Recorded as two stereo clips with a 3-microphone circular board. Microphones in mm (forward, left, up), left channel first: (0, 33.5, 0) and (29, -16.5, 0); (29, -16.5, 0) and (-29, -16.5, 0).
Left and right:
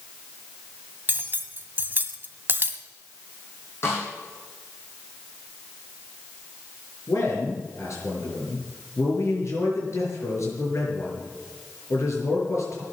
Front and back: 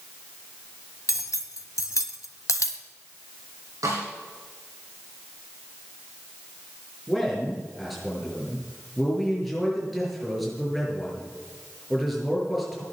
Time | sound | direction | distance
1.1 | cutlery clinking | 10° right | 1.4 m
3.8 | a snare drum | 165° left | 9 m
7.1 | a man speaking | 90° left | 6.5 m